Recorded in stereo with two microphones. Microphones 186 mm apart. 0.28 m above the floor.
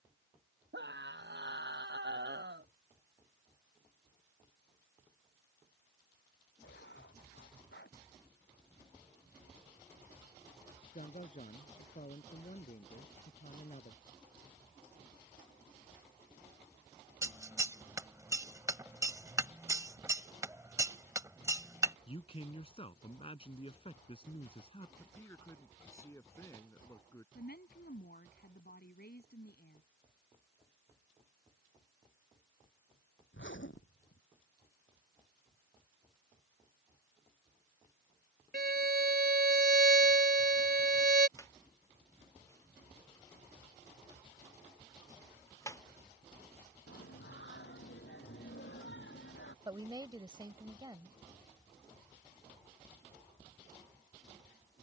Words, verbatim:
Ah! Jean Valjean had fallen from one danger upon another. You can yourself imagine the effect this news has had. But Peter couldn't see a thing that looked good. The men from the morgue had the body raised in the air. But we may do the same thing again.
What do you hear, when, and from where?
0.7 s a scream: 70° right (ahead or behind)
6.6 s writing: 75° left (ahead or behind)
10.9 s a man speaking: 45° left (ahead or behind)
17.2 s scissors: 15° right (ahead or behind)
22.1 s a man speaking: 30° left (ahead or behind)
25.0 s a man speaking: 15° left (ahead or behind)
27.4 s a woman speaking: 60° left (ahead or behind)
33.3 s a zipper: 85° left
38.5 s a violin: 60° right (ahead or behind)
41.4 s a squeak: 15° left (ahead or behind)
46.9 s singing: 75° left (ahead or behind)
49.6 s a woman speaking: 25° right (ahead or behind)